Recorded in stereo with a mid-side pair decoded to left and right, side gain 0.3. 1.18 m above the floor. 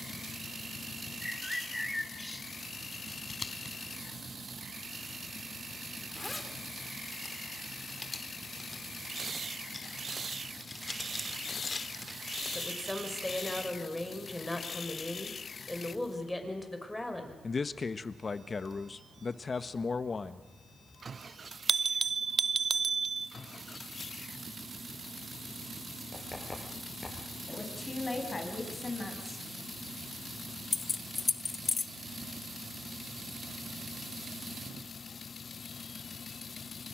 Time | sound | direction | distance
1.2 | a bird | 10° left | 2 m
3.1 | scissors | 30° left | 3 m
6.2 | a zipper | 25° left | 3.5 m
12.6 | a woman speaking | 15° left | 6 m
17.4 | a man speaking | 45° left | 1.6 m
21.7 | a bell | 55° right | 1.2 m
26.1 | writing | 25° left | 10 m
27.5 | a woman speaking | 30° left | 7.5 m
30.7 | keys jangling | 40° left | 0.7 m